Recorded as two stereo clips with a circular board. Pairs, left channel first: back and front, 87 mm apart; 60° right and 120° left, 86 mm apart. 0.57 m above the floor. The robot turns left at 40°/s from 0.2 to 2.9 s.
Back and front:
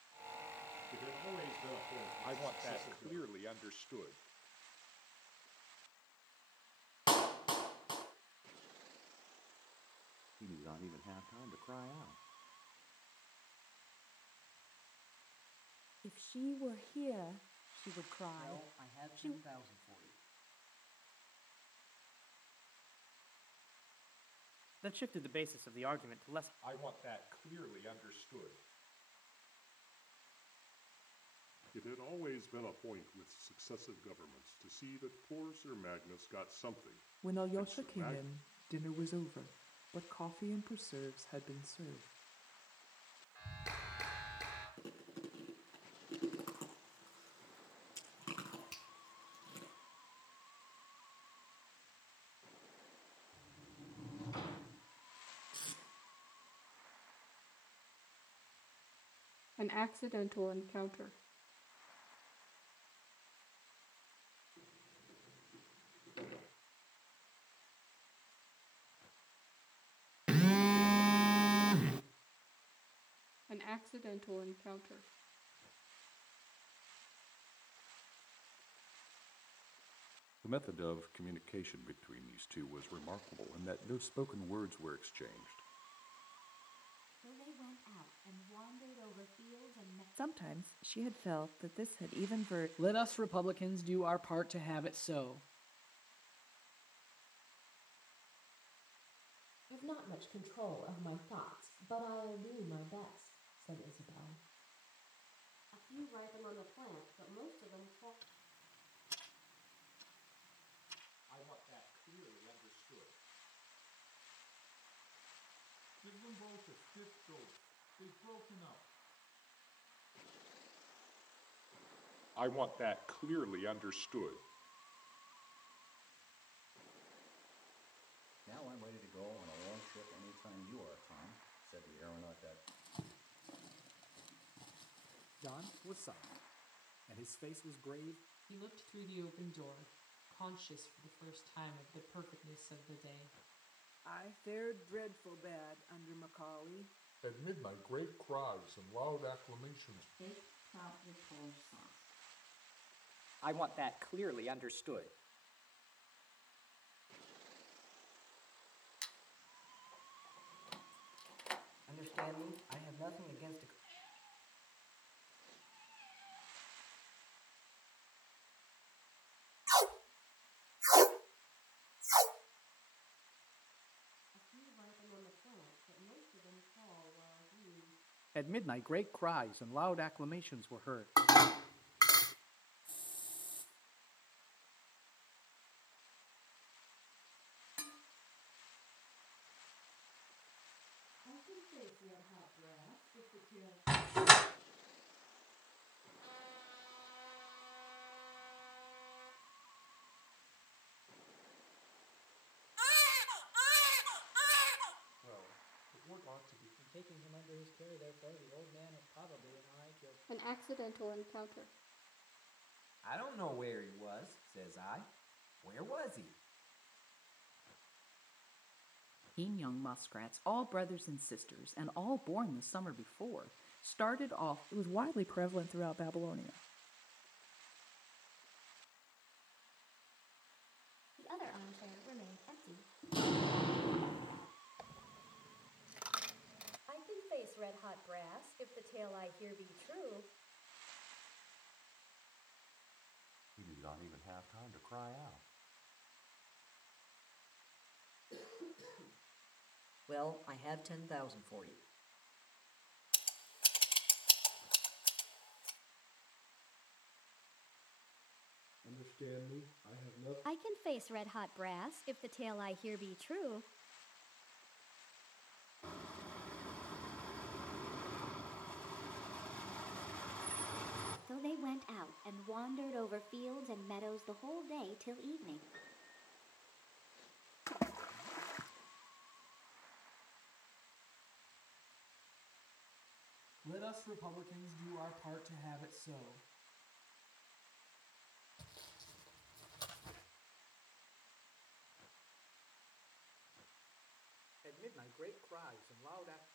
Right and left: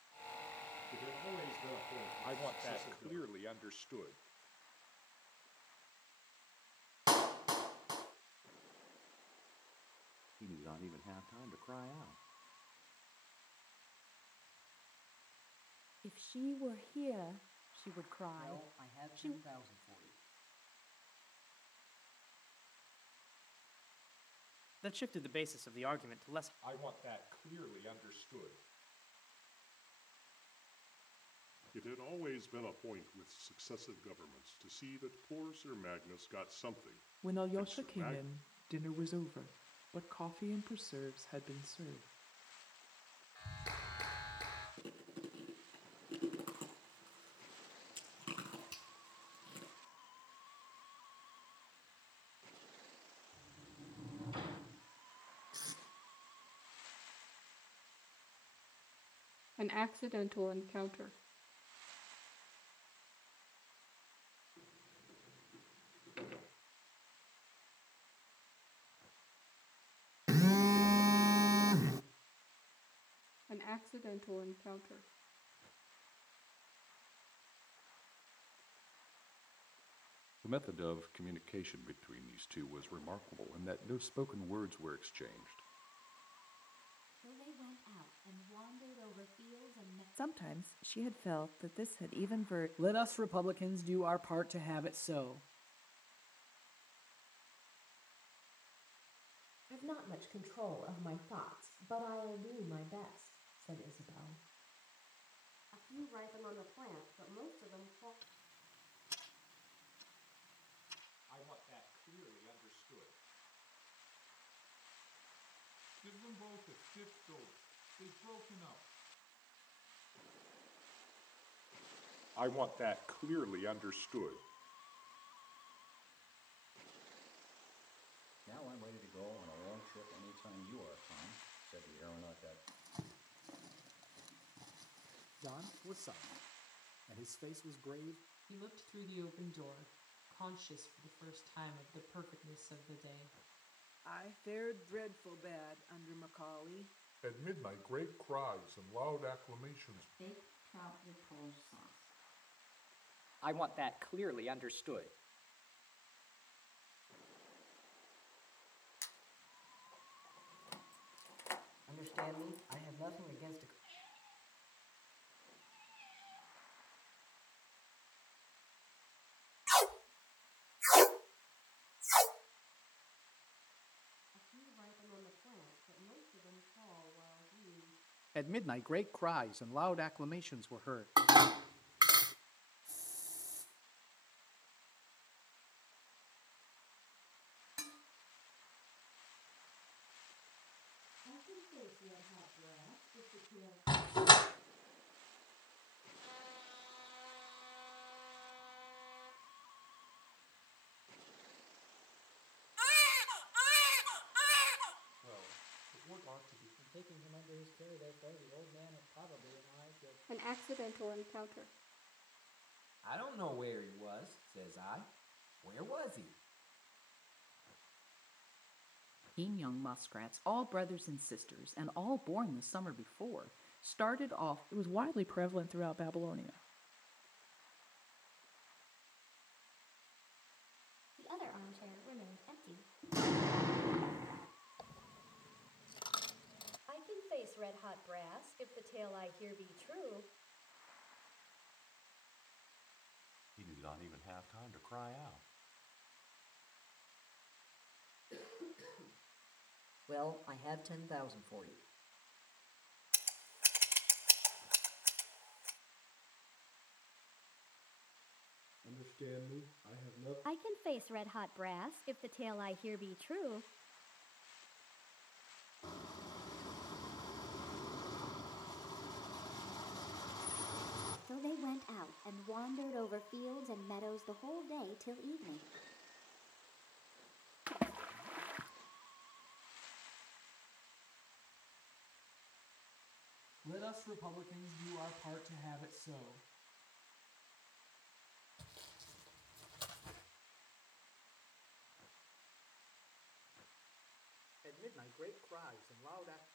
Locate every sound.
0.9 s a man speaking: 75° right, 8 m; by 3.2 s 155° right, 8 m
2.2 s a man speaking: 95° right, 0.8 m; by 4.2 s 125° right, 0.8 m
7.1 s a clap: 155° left, 4 m
10.4 s a man speaking: 55° left, 0.9 m
16.0 s a woman speaking: 160° left, 0.9 m
18.4 s a woman speaking: 75° left, 3 m
24.8 s a man speaking: 30° left, 0.7 m
26.6 s a man speaking: 110° left, 4 m
31.7 s a man speaking: 155° right, 1.3 m
37.2 s a woman speaking: 175° right, 1.2 m
43.4 s a clap: 125° right, 8 m
44.8 s chewing: 130° left, 5.5 m
48.7 s a finger snap: 90° left, 4 m
53.3 s a sliding door: 135° left, 4 m
55.5 s tape being pulled: 160° left, 2.5 m
59.6 s a woman speaking: straight behind, 1.2 m
64.6 s a sliding door: 165° right, 5.5 m
70.3 s a phone buzzing: 75° left, 0.7 m
73.5 s a woman speaking: 90° right, 1.3 m
80.4 s a man speaking: 170° left, 0.7 m
87.2 s a woman speaking: 120° left, 4.5 m
90.2 s a woman speaking: 40° right, 0.6 m
92.8 s a man speaking: 115° left, 0.7 m
99.7 s a woman speaking: straight behind, 2.5 m
105.7 s a woman speaking: straight behind, 5.5 m
108.2 s ticking: 65° left, 5 m
111.3 s a man speaking: 155° right, 6 m
116.0 s a man speaking: 160° right, 6 m
122.4 s a man speaking: 75° left, 1.2 m
128.5 s a man speaking: 125° right, 2.5 m
132.7 s a drawer: 160° left, 1.9 m
135.4 s a man speaking: 130° left, 1.4 m
138.5 s a woman speaking: 150° left, 4.5 m
144.1 s a woman speaking: 135° right, 1.3 m
147.2 s a man speaking: straight behind, 2.5 m
150.2 s a woman speaking: 130° right, 5.5 m
153.4 s a man speaking: 55° left, 1.1 m
159.0 s a squeak: 105° right, 0.5 m
161.9 s a man speaking: 70° left, 3.5 m
163.8 s a squeak: 110° left, 4 m
169.7 s tape being pulled: 30° left, 0.7 m
174.3 s a woman speaking: 155° right, 4 m
178.3 s a man speaking: 135° right, 0.6 m
181.2 s dishes clattering: 145° left, 0.7 m
182.8 s a hiss: 165° left, 3 m
187.8 s dishes clattering: 70° left, 3 m
191.2 s a woman speaking: 110° right, 10 m
193.9 s a dog barking: 95° right, 1.8 m
196.2 s a trumpet: 130° left, 10 m
202.8 s a baby crying: 55° left, 1.9 m
205.2 s a man speaking: 145° left, 3.5 m
206.8 s a man speaking: 105° left, 2 m
210.3 s a woman speaking: 165° left, 1.7 m
213.0 s a man speaking: 120° left, 3 m
219.4 s a woman speaking: 155° left, 0.7 m
224.7 s a woman speaking: 175° right, 0.6 m
231.2 s a woman speaking: 120° left, 4 m
233.0 s an explosion: 175° left, 3 m
234.8 s a dropped coin: 75° right, 0.6 m
236.9 s a woman speaking: 65° left, 3 m
243.6 s a man speaking: 35° left, 1.7 m
248.3 s a cough: 165° right, 8.5 m
250.1 s a woman speaking: 90° left, 2.5 m
253.1 s scissors: straight behind, 0.9 m
258.8 s a man speaking: 150° left, 7.5 m
260.4 s a woman speaking: 85° left, 0.6 m
265.8 s a squeak: 105° right, 1.8 m
271.3 s a woman speaking: 70° right, 1.3 m
275.7 s a piano: 130° left, 8 m
277.7 s a splash: 175° left, 0.8 m
283.6 s a man speaking: 65° left, 4 m
288.6 s sawing: 140° left, 7.5 m
294.6 s a man speaking: 65° left, 2 m